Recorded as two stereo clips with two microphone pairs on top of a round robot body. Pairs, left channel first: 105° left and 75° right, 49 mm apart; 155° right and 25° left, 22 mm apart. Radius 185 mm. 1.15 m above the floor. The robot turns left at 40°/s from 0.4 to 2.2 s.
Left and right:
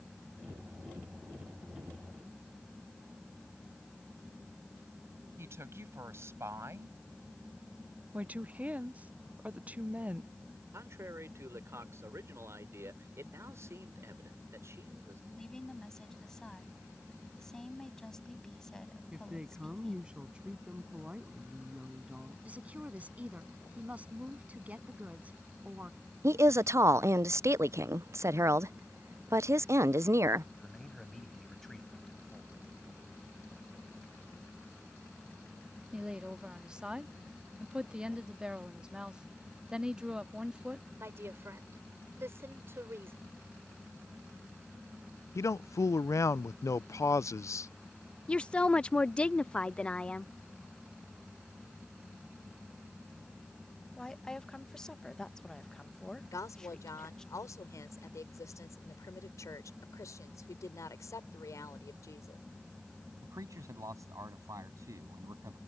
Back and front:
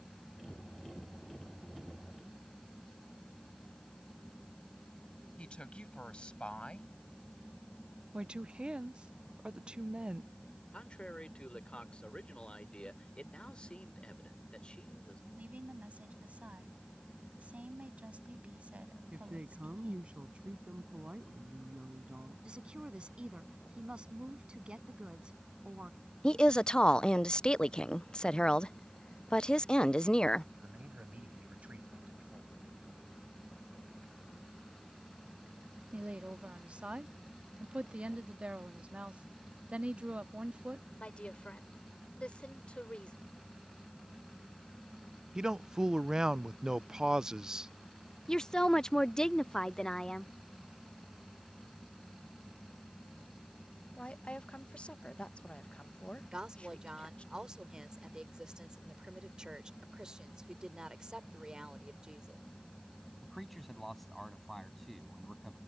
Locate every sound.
5.4 s a woman speaking: 110° right
8.1 s a woman speaking: 15° right
10.7 s a man speaking: 110° right
15.4 s a woman speaking: 25° left
19.1 s a woman speaking: 5° right
22.4 s a woman speaking: 10° right
26.2 s a woman speaking: 100° right
30.6 s a man speaking: 20° left
35.9 s a woman speaking: straight ahead
41.0 s a woman speaking: 115° right
45.4 s a man speaking: 90° left
48.3 s a woman speaking: 165° left
54.0 s a woman speaking: 175° right
56.3 s a woman speaking: 85° left
63.2 s a man speaking: 65° right